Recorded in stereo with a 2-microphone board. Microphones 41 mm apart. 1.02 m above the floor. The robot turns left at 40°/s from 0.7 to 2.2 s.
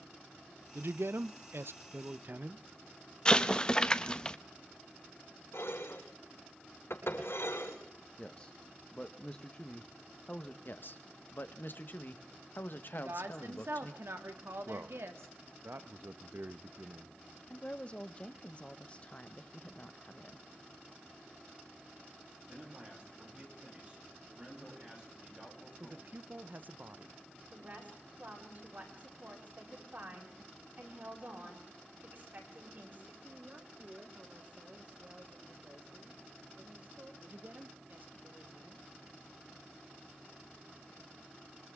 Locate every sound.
0.8 s a man speaking: 70° right, 0.6 m; by 2.6 s 125° right, 0.6 m
3.2 s an explosion: 20° left (ahead or behind), 0.8 m
5.5 s dishes clattering: 85° left, 6.5 m
8.2 s a man speaking: 25° left (ahead or behind), 1.0 m
10.7 s a man speaking: 50° left (ahead or behind), 1.1 m
12.9 s a woman speaking: 80° right, 1.8 m
14.7 s a man speaking: 60° right (ahead or behind), 0.7 m
17.5 s a woman speaking: 30° left (ahead or behind), 0.9 m
22.5 s a man speaking: 25° right (ahead or behind), 8 m
25.8 s a man speaking: 45° right (ahead or behind), 0.8 m
27.5 s a woman speaking: 50° right (ahead or behind), 7 m
33.2 s a woman speaking: 45° right (ahead or behind), 4.5 m
37.2 s a man speaking: 50° right (ahead or behind), 1.8 m